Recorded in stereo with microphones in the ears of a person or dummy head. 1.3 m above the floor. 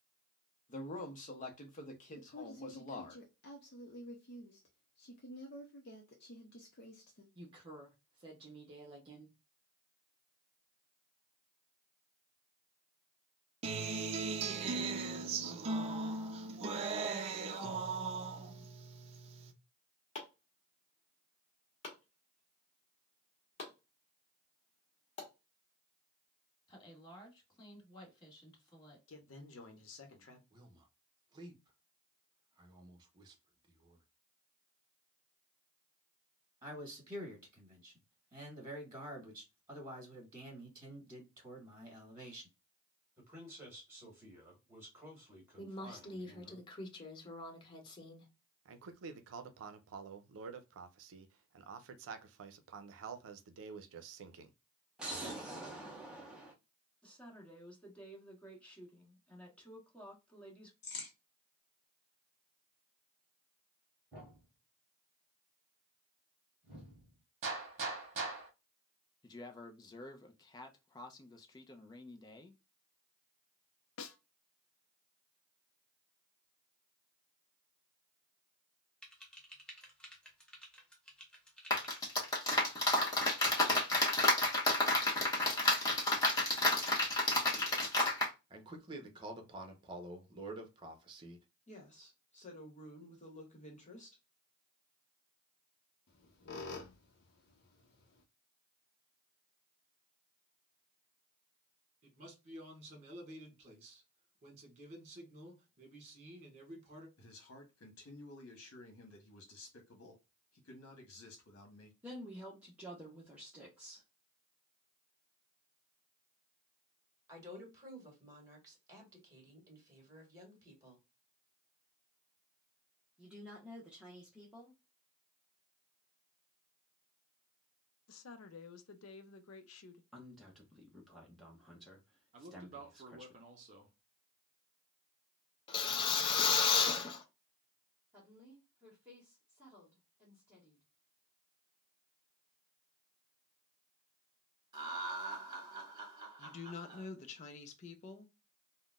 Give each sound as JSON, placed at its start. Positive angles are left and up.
{"t": 0.7, "sound": "a man speaking", "side_deg": 40, "distance_m": 0.8}
{"t": 2.2, "sound": "a woman speaking", "side_deg": 60, "distance_m": 0.8}
{"t": 7.3, "sound": "a woman speaking", "side_deg": -30, "distance_m": 0.8}
{"t": 13.6, "sound": "a guitar", "side_deg": -35, "distance_m": 0.6}
{"t": 20.1, "sound": "chopping", "side_deg": 35, "distance_m": 1.2}
{"t": 26.7, "sound": "a woman speaking", "side_deg": 25, "distance_m": 1.9}
{"t": 29.1, "sound": "a man speaking", "side_deg": 70, "distance_m": 0.9}
{"t": 30.5, "sound": "a man speaking", "side_deg": -25, "distance_m": 0.9}
{"t": 36.6, "sound": "a man speaking", "side_deg": -20, "distance_m": 1.8}
{"t": 43.2, "sound": "a man speaking", "side_deg": -10, "distance_m": 1.4}
{"t": 45.6, "sound": "a woman speaking", "side_deg": 30, "distance_m": 1.2}
{"t": 48.6, "sound": "a man speaking", "side_deg": -75, "distance_m": 0.6}
{"t": 55.0, "sound": "an explosion", "side_deg": 0, "distance_m": 0.7}
{"t": 57.0, "sound": "a woman speaking", "side_deg": 10, "distance_m": 1.4}
{"t": 60.8, "sound": "a crack", "side_deg": 55, "distance_m": 1.1}
{"t": 64.1, "sound": "a thud", "side_deg": -5, "distance_m": 1.9}
{"t": 67.4, "sound": "a gunshot", "side_deg": -40, "distance_m": 1.1}
{"t": 69.2, "sound": "a man speaking", "side_deg": 20, "distance_m": 0.6}
{"t": 74.0, "sound": "a snare drum", "side_deg": 65, "distance_m": 0.5}
{"t": 79.0, "sound": "typing on a keyboard", "side_deg": 10, "distance_m": 0.7}
{"t": 81.7, "sound": "a clap", "side_deg": 20, "distance_m": 1.2}
{"t": 88.5, "sound": "a man speaking", "side_deg": -30, "distance_m": 0.9}
{"t": 91.7, "sound": "a woman speaking", "side_deg": 40, "distance_m": 1.2}
{"t": 96.1, "sound": "a squeak", "side_deg": 55, "distance_m": 0.7}
{"t": 102.0, "sound": "a man speaking", "side_deg": -35, "distance_m": 1.3}
{"t": 107.2, "sound": "a man speaking", "side_deg": 70, "distance_m": 1.1}
{"t": 112.0, "sound": "a woman speaking", "side_deg": -10, "distance_m": 0.9}
{"t": 117.3, "sound": "a woman speaking", "side_deg": -20, "distance_m": 1.7}
{"t": 123.2, "sound": "a woman speaking", "side_deg": -5, "distance_m": 0.8}
{"t": 128.1, "sound": "a woman speaking", "side_deg": 75, "distance_m": 0.6}
{"t": 130.1, "sound": "a man speaking", "side_deg": 0, "distance_m": 0.7}
{"t": 132.3, "sound": "a man speaking", "side_deg": -40, "distance_m": 0.6}
{"t": 135.7, "sound": "a whoosh", "side_deg": 25, "distance_m": 0.5}
{"t": 138.1, "sound": "a woman speaking", "side_deg": -10, "distance_m": 1.3}
{"t": 144.7, "sound": "laughter", "side_deg": -25, "distance_m": 1.5}
{"t": 146.4, "sound": "a woman speaking", "side_deg": 35, "distance_m": 0.6}